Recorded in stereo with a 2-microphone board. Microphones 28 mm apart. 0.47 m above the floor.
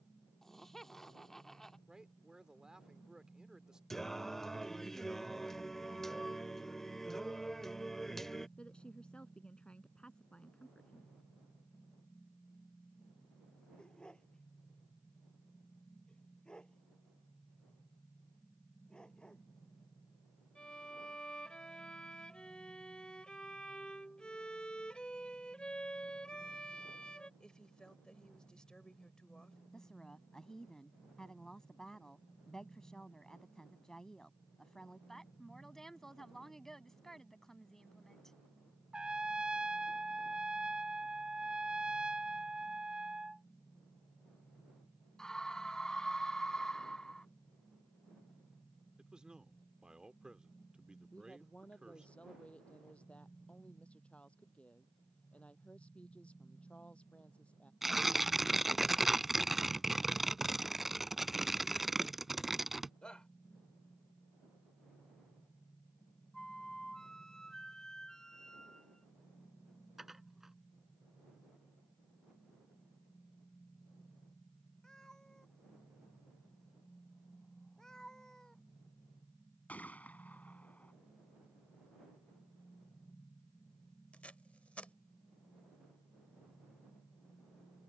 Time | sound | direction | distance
0.4 | laughter | 15° left (ahead or behind) | ?
1.9 | a man speaking | 25° right (ahead or behind) | ?
3.9 | singing | 15° left (ahead or behind) | ?
8.6 | a woman speaking | 40° left (ahead or behind) | ?
13.8 | a dog barking | 30° left (ahead or behind) | ?
20.6 | a violin | 35° left (ahead or behind) | ?
27.4 | a woman speaking | 30° left (ahead or behind) | ?
29.7 | a woman speaking | 20° left (ahead or behind) | ?
35.1 | a woman speaking | 15° left (ahead or behind) | ?
38.9 | a trumpet | 40° right (ahead or behind) | ?
45.2 | a scream | 20° left (ahead or behind) | ?
49.0 | a man speaking | 35° right (ahead or behind) | ?
51.1 | a woman speaking | 50° left (ahead or behind) | ?
57.8 | tearing paper | 10° right (ahead or behind) | ?
63.0 | a shout | 35° left (ahead or behind) | ?
66.3 | a flute | 25° left (ahead or behind) | ?
70.0 | dishes clattering | 10° right (ahead or behind) | ?
74.8 | a cat meowing | 20° left (ahead or behind) | ?
79.7 | a gunshot | 75° left (ahead or behind) | ?
84.1 | tape being pulled | 55° left (ahead or behind) | ?